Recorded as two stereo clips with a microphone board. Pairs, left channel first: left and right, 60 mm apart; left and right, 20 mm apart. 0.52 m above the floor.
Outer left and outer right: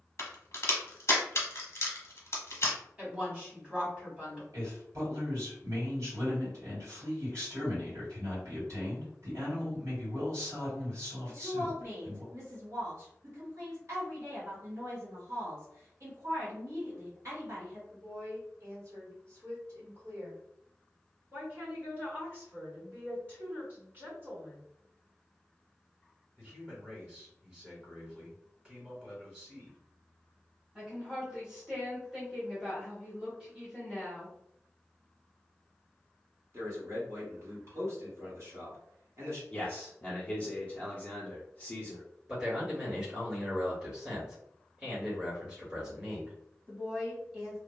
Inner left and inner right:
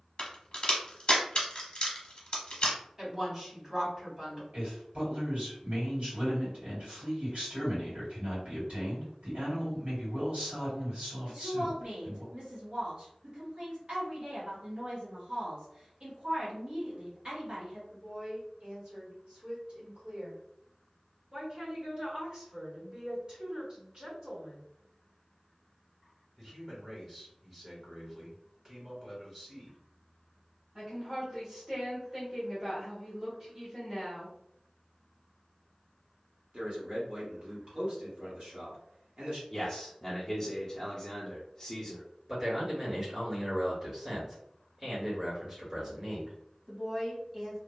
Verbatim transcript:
At once she dropped her bundle. If Butler's mange, liniment, and flea exterminator cannot be obtained, the animal may be well sodden with soft Two soup. old maids, wa- Missus Walsh, who complains every day about the noise in the halls, inquired immediately if anybody had... The boy answered swift and clear. Why can't he go to Oxford and be a tutored gentleman? The human race, he said gravely, came up out of sea. I can hardly stand thinking about how he looked even now. There is a red, white, and blue post in front of the shop, and the sh- Yes, and at his age, Alexander, Caesar. But they're undiminished only in a relative sense, and in reference to present need. The boy answered.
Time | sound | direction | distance
0.2 | a crack | 50° left (ahead or behind) | 0.9 m
3.0 | a woman speaking | 20° right (ahead or behind) | 1.8 m
4.5 | a man speaking | 60° right (ahead or behind) | 1.8 m
11.2 | a woman speaking | 60° right (ahead or behind) | 1.7 m
17.9 | a woman speaking | 55° right (ahead or behind) | 1.7 m
21.3 | a woman speaking | 35° right (ahead or behind) | 1.7 m
26.4 | a man speaking | 20° right (ahead or behind) | 1.8 m
30.8 | a woman speaking | 15° right (ahead or behind) | 1.1 m
36.5 | a man speaking | 50° right (ahead or behind) | 1.2 m
39.5 | a man speaking | 15° left (ahead or behind) | 1.0 m
42.3 | a man speaking | 15° right (ahead or behind) | 1.8 m
46.7 | a woman speaking | 20° right (ahead or behind) | 1.6 m